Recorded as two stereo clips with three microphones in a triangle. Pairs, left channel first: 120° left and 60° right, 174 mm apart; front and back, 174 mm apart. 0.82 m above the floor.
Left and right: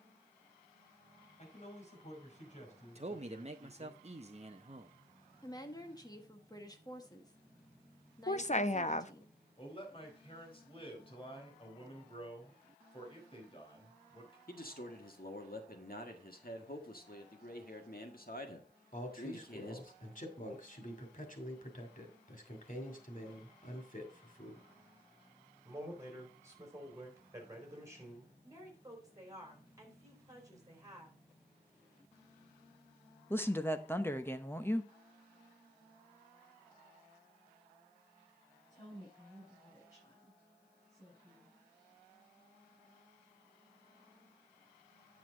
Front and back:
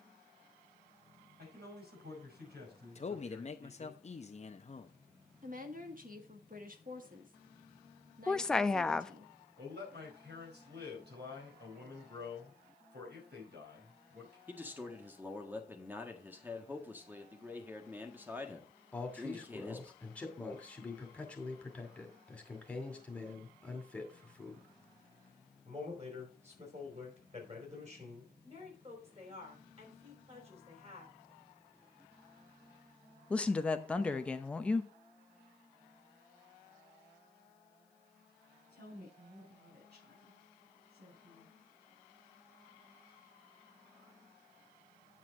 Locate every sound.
1.4 s a man speaking: 165° left, 5.5 m
3.0 s a man speaking: 30° right, 0.6 m
5.4 s a woman speaking: 175° right, 1.5 m
8.3 s a woman speaking: 85° left, 0.6 m
9.6 s a man speaking: straight behind, 4 m
14.5 s a man speaking: 100° left, 1.7 m
18.9 s a man speaking: 85° left, 2.5 m
25.6 s a man speaking: 135° right, 4.5 m
28.4 s a woman speaking: 130° right, 4 m
33.3 s a woman speaking: 70° left, 0.7 m
38.7 s a woman speaking: 170° right, 5 m